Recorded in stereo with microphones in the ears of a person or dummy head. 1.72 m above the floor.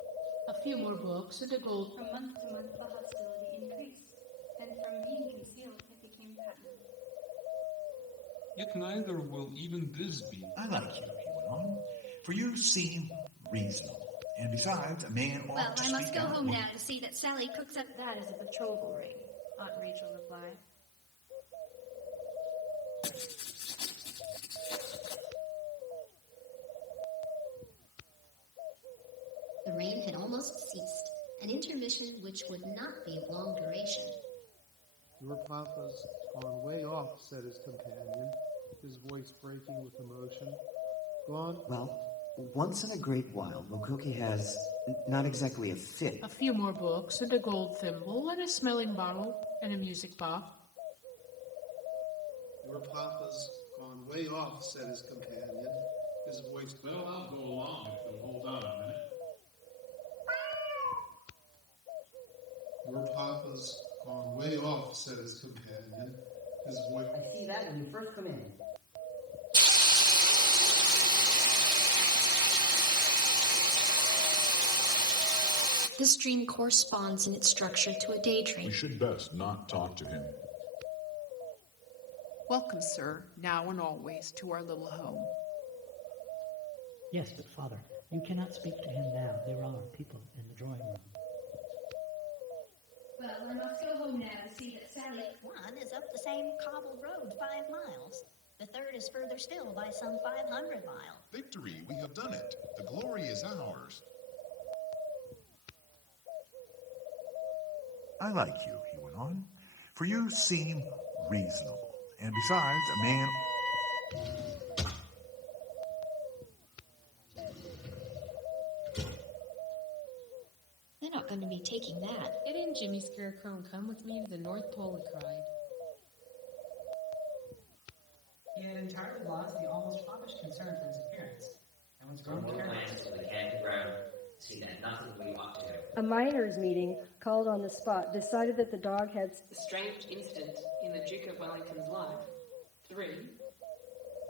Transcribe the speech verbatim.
A few more books, and the gold from month to month the hostility increased, and from being concealed it became patent. Yet neither will even this be. I like you, he went on, for you seem reasonable. And besides, a man ought well, to Well, I must go home now to see that Sally cooks up... That is a betrothal ring, Aunt Rachel replied. The rain had almost ceased, an intermission which would not be of long duration. Your papa's gone way off, said his companion, his voice breaking with emotion. Gone? Well, once in a great while, Mokoki has not exactly a fit. A few more books, and a gold thimble, and a smelling bottle, and a music box. Your papa's gone way off, said his companion, his voice... Well, I'll go along if you'll hold on a minute. Your papa's gone way off, said his companion, his voice... I see that when you first come in. This dream corresponds in its structure to a daydream. We should best not talk to him. Welcome, sir, now and always, to our little home. Yes, but Father, you cannot speak to him now. There are people in the drawing room. Well, I must go home now to see that Sally... One is up the same cobbled road five miles. The third is further still by some five hundred miles. Victory, we have done it. The glory is ours. I like you, he went on, for you seem reasonable. And besides, a man... They're not going to be taking that. It ain't Jimmy Scarecrow and come with me to the North Pole, he cried. He had entirely lost the almost foppish concern for his appearance, and was growing careless with the canted ground. See that nothing we ought to do. A miners' meeting, called on the spot, decided that the dog had... A strange incident in the Duke of Wellington's life. Three.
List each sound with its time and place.
0.5 s a woman speaking: 70° right (ahead or behind), 1.4 m
2.0 s a woman speaking: 25° right (ahead or behind), 4 m
8.6 s a man speaking: 5° left (ahead or behind), 2.5 m
10.6 s a man speaking: 40° right (ahead or behind), 1.9 m
15.6 s a woman speaking: 75° right (ahead or behind), 1.4 m
17.9 s a woman speaking: 20° right (ahead or behind), 1.6 m
23.0 s writing: 25° left (ahead or behind), 1.7 m
29.6 s a woman speaking: 75° right (ahead or behind), 1.6 m
35.2 s a man speaking: 25° right (ahead or behind), 0.6 m
41.7 s a man speaking: 15° left (ahead or behind), 1.2 m
46.2 s a woman speaking: 15° left (ahead or behind), 0.9 m
52.6 s a man speaking: 60° right (ahead or behind), 3 m
56.8 s a man speaking: 90° right, 4.5 m
60.3 s a cat meowing: 30° right (ahead or behind), 3 m
62.8 s a man speaking: 70° right (ahead or behind), 9 m
67.1 s a man speaking: 15° right (ahead or behind), 3.5 m
69.5 s a hiss: 25° right (ahead or behind), 1.0 m
76.0 s a woman speaking: 85° right, 1.2 m
78.6 s a man speaking: 35° left (ahead or behind), 1.7 m
82.5 s a woman speaking: 45° left (ahead or behind), 0.7 m
87.1 s a man speaking: 45° right (ahead or behind), 0.9 m
93.2 s a woman speaking: 55° right (ahead or behind), 10 m
95.4 s a woman speaking: 60° left (ahead or behind), 1.4 m
101.3 s a man speaking: 70° left (ahead or behind), 1.2 m
108.2 s a man speaking: 15° right (ahead or behind), 0.6 m
112.3 s a trumpet: 40° right (ahead or behind), 1.2 m
114.1 s a drawer: 10° right (ahead or behind), 9 m
121.0 s a woman speaking: 35° right (ahead or behind), 1.0 m
122.5 s a woman speaking: 25° right (ahead or behind), 1.3 m
128.6 s a man speaking: 65° right (ahead or behind), 9.5 m
132.2 s a man speaking: 80° right, 8 m
136.0 s a woman speaking: 10° left (ahead or behind), 0.5 m
139.5 s a woman speaking: 50° right (ahead or behind), 6.5 m